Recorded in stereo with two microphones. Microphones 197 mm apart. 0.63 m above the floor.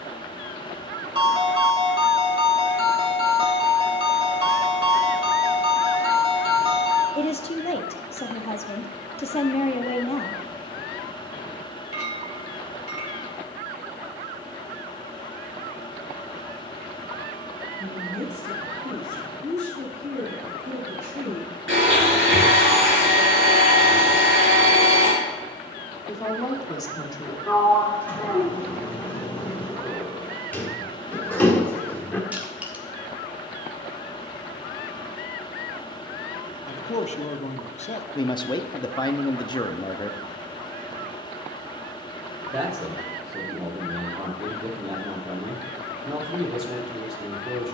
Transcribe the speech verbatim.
"It is too late," said her husband, "to send Mary away now." In the midst of peace, who should appear at the foot of the tree? If I like this country. Of course you are going to accept. We must wait for the finding of the jury, Margaret. "That's it," said the elder man promptly, looking at Montgomery, and all three of us went towards the enclosure.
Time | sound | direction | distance
1.1 | a ringtone | 25° right (ahead or behind) | 2.0 m
7.2 | a woman speaking | 30° left (ahead or behind) | 0.7 m
11.9 | a clink | 35° left (ahead or behind) | 1.6 m
17.8 | a woman speaking | 60° right (ahead or behind) | 5 m
21.7 | a blender | 85° right | 4.5 m
26.1 | a woman speaking | 15° left (ahead or behind) | 1.4 m
27.5 | a sliding door | 10° left (ahead or behind) | 1.6 m
32.3 | crushing | 10° right (ahead or behind) | 1.6 m
36.7 | a man speaking | 35° left (ahead or behind) | 0.6 m
38.1 | a man speaking | 20° left (ahead or behind) | 0.6 m
42.5 | a man speaking | 30° right (ahead or behind) | 1.5 m